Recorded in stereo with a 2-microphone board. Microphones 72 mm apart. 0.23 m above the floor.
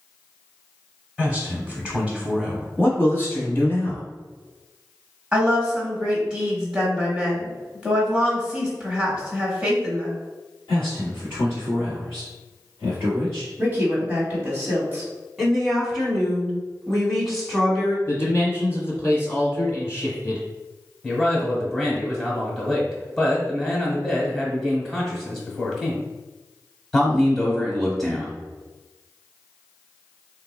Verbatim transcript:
Asked him for twenty-four hours. What will the stream do now? I love some great deeds done by men, though I've long ceased perhaps to have faith in them. Asked him for twenty-four hours, after which Ricky went back to the silts. In the afternoon, we reached Strawberry. The dimensions of the place altered and shifted. The arrival of the brandy was not long delayed, but the man on the bed had regained consciousness before it came. Tom leaned over and looked down.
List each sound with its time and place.
1.2 s a man speaking: 10° right (ahead or behind), 1.0 m
2.8 s a man speaking: 30° left (ahead or behind), 1.2 m
5.3 s a woman speaking: 15° right (ahead or behind), 1.1 m
10.7 s a man speaking: 30° right (ahead or behind), 1.8 m
13.6 s a woman speaking: 25° right (ahead or behind), 1.3 m
15.4 s a woman speaking: 5° right (ahead or behind), 1.4 m
18.1 s a man speaking: 30° left (ahead or behind), 1.3 m
21.0 s a man speaking: centre (ahead or behind), 1.0 m
26.9 s a man speaking: 5° left (ahead or behind), 1.0 m